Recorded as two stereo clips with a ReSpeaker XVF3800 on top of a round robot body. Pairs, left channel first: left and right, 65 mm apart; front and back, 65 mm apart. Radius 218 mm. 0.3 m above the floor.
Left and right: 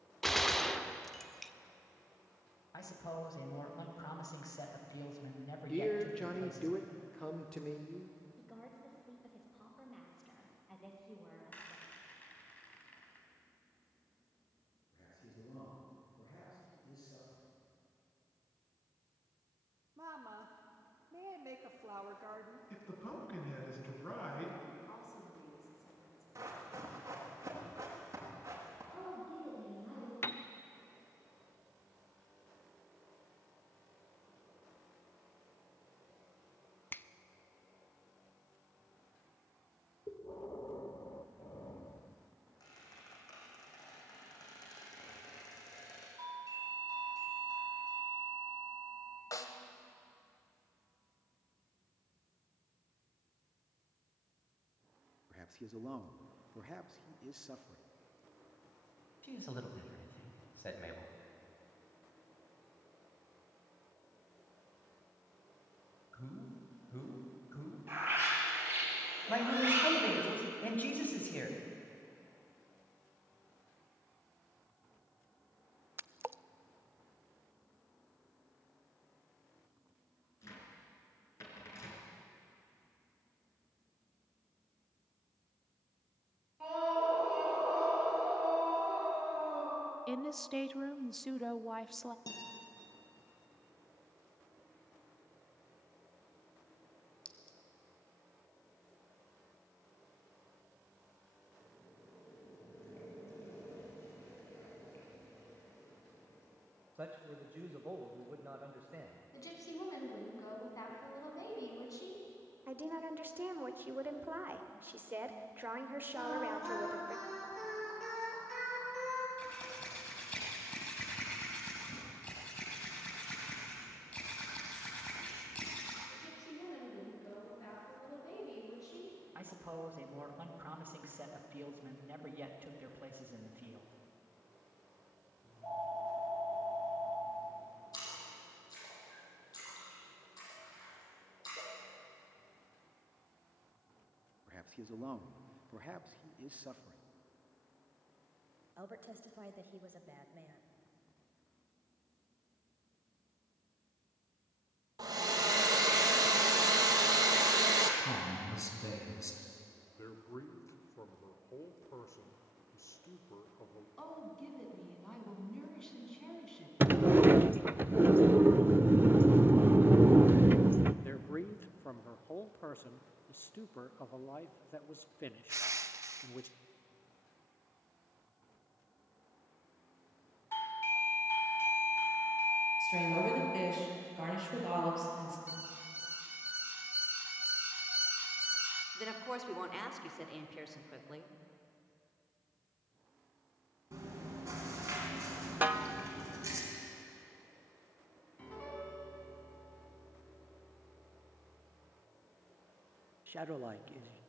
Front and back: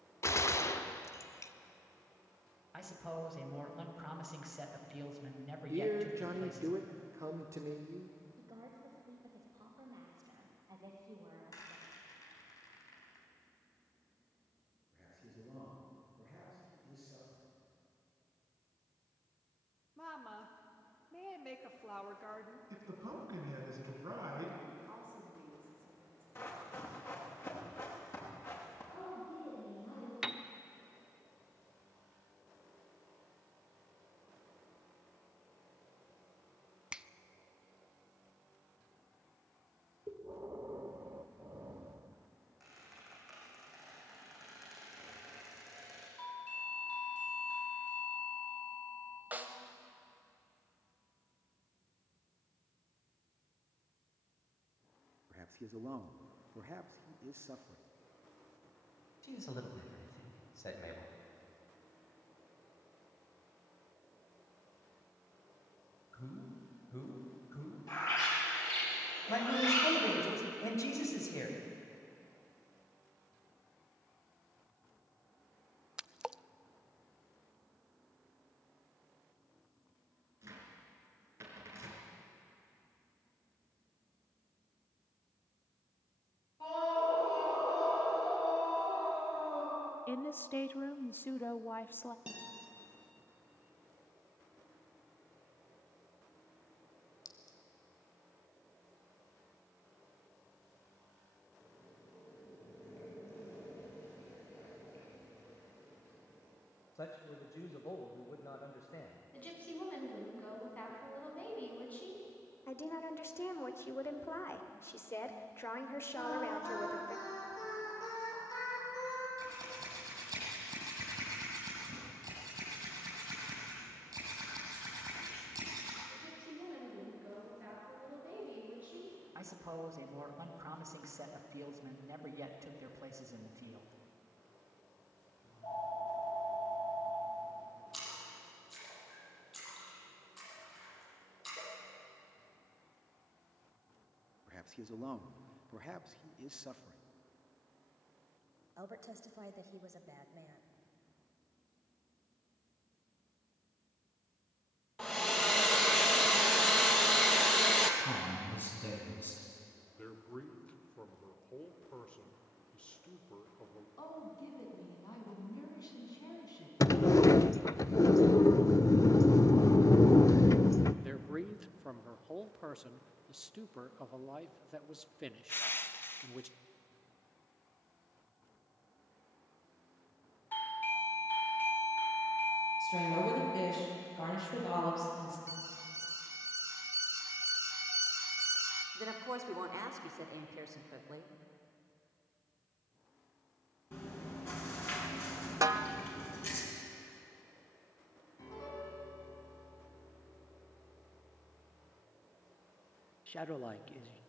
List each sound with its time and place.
0.2 s a gunshot: 5° left, 1.5 m
2.7 s a man speaking: 95° left, 4 m
5.7 s a man speaking: 165° left, 1.8 m
8.4 s a woman speaking: straight behind, 3.5 m
11.5 s a rattle: 25° left, 4 m
14.9 s a man speaking: 90° left, 8.5 m
20.0 s a woman speaking: 80° right, 1.6 m
22.7 s a man speaking: 145° left, 6 m
24.9 s a woman speaking: 120° left, 6 m
26.4 s running footsteps: 45° right, 7 m
28.9 s a woman speaking: 5° left, 6.5 m
30.2 s a piano: 105° left, 1.3 m
36.9 s a finger snap: 115° left, 0.8 m
40.1 s breathing: 130° left, 0.9 m
42.6 s a squeak: 90° left, 6 m
46.2 s a doorbell: 60° right, 5.5 m
49.3 s a snare drum: 115° left, 1.7 m
55.3 s a man speaking: 165° right, 1.3 m
59.2 s a man speaking: 30° left, 3.5 m
66.1 s a man speaking: 45° left, 3.5 m
67.9 s a bird: 35° right, 8.5 m
69.3 s a man speaking: 30° left, 4.5 m
76.0 s a splash: 110° right, 0.6 m
80.4 s a cupboard door: 130° left, 4.5 m
86.6 s a scream: 10° right, 8.5 m
90.1 s a woman speaking: 5° left, 1.0 m
92.3 s a guitar: 105° left, 6.5 m
97.2 s a clink: 15° left, 1.8 m
101.6 s boiling: 45° left, 9.5 m
107.0 s a man speaking: 30° right, 2 m
109.3 s a woman speaking: 65° left, 5.5 m
112.7 s a woman speaking: 40° right, 2.5 m
116.2 s singing: 5° left, 7.5 m
119.4 s scissors: 155° left, 8 m
126.1 s a woman speaking: 115° left, 10 m
129.3 s a man speaking: 150° right, 2.5 m
135.4 s a phone ringing: 15° left, 9.5 m
137.9 s a splash: 85° left, 9 m
144.5 s a man speaking: 115° right, 1.4 m
148.8 s a woman speaking: 145° right, 2 m
155.0 s a hair dryer: 80° right, 3 m
158.0 s a man speaking: 60° left, 4.5 m
160.0 s a man speaking: 70° left, 2 m
164.0 s a woman speaking: 10° left, 5 m
166.8 s a sliding door: 35° right, 0.6 m
171.0 s a man speaking: 100° left, 1.1 m
175.5 s crushing: 55° right, 0.7 m
180.5 s a doorbell: 50° left, 2.0 m
182.8 s a woman speaking: 5° right, 9 m
185.5 s an alarm: 150° right, 3 m
188.9 s a woman speaking: straight behind, 2 m
193.9 s chewing: 50° right, 5.5 m
195.6 s a snare drum: 150° right, 1.2 m
198.4 s a piano: 25° left, 5.5 m
203.3 s a man speaking: 55° right, 1.3 m